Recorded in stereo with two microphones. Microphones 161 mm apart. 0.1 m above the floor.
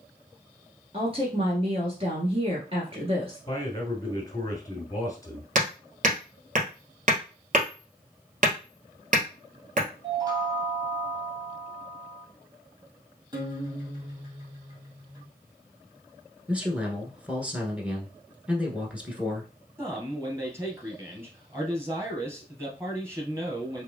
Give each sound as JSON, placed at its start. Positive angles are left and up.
{"t": 0.9, "sound": "a woman speaking", "side_deg": -35, "distance_m": 1.9}
{"t": 3.5, "sound": "a man speaking", "side_deg": 20, "distance_m": 1.2}
{"t": 5.5, "sound": "hammering", "side_deg": -55, "distance_m": 2.0}
{"t": 10.0, "sound": "a chime", "side_deg": -25, "distance_m": 1.1}
{"t": 13.3, "sound": "a guitar", "side_deg": -25, "distance_m": 2.0}
{"t": 16.5, "sound": "a man speaking", "side_deg": -5, "distance_m": 1.1}
{"t": 19.8, "sound": "a man speaking", "side_deg": -15, "distance_m": 1.8}